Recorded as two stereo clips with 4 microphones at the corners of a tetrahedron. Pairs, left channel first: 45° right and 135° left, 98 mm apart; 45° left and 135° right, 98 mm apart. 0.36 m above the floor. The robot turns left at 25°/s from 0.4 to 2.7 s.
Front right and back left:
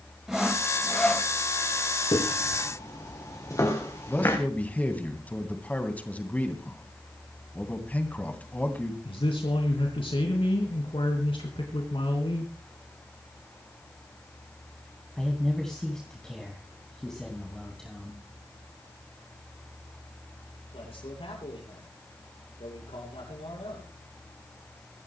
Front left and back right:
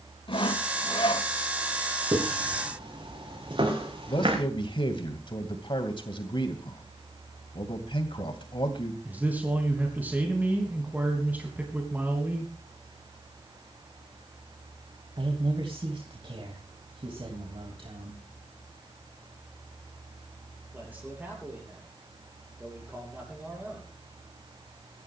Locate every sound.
0.3 s sawing: 50° left, 0.5 m; by 1.3 s 25° left, 0.5 m
2.1 s footsteps: 80° right, 6 m; by 4.4 s 105° right, 6.5 m
4.1 s a man speaking: 25° left, 2.5 m
9.1 s a man speaking: 65° right, 3.5 m
15.2 s a man speaking: 130° right, 3 m
20.7 s a man speaking: 60° right, 9.5 m